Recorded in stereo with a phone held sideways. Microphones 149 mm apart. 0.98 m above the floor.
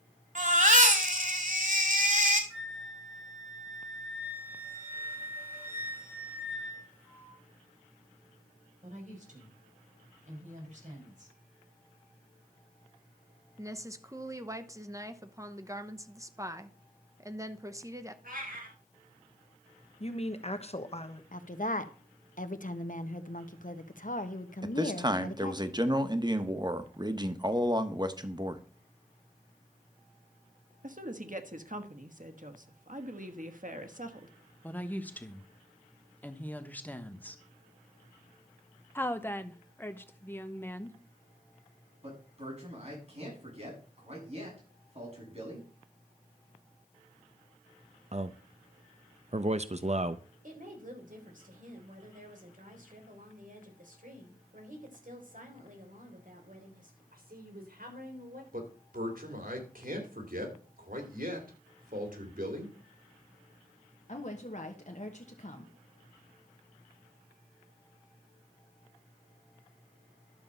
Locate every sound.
0.3 s a baby crying: 60° right (ahead or behind), 2 m
2.5 s a flute: 15° right (ahead or behind), 5.5 m
8.8 s a woman speaking: 55° right (ahead or behind), 5 m
13.6 s a woman speaking: 20° right (ahead or behind), 0.8 m
18.2 s a cat meowing: 70° right (ahead or behind), 3.5 m
20.0 s a woman speaking: 45° left (ahead or behind), 1.1 m
21.3 s a woman speaking: 60° left (ahead or behind), 1.0 m
24.6 s a man speaking: 30° right (ahead or behind), 1.1 m
30.8 s a woman speaking: 60° right (ahead or behind), 1.4 m
34.6 s a woman speaking: 10° left (ahead or behind), 1.2 m
39.0 s a woman speaking: 15° left (ahead or behind), 0.8 m
42.0 s a man speaking: 45° right (ahead or behind), 7 m
48.1 s a man speaking: 50° right (ahead or behind), 0.5 m
50.4 s a woman speaking: 65° right (ahead or behind), 3.5 m
57.1 s a woman speaking: 80° right, 4.5 m
58.5 s a man speaking: 75° right (ahead or behind), 3 m
64.1 s a woman speaking: 50° left (ahead or behind), 1.2 m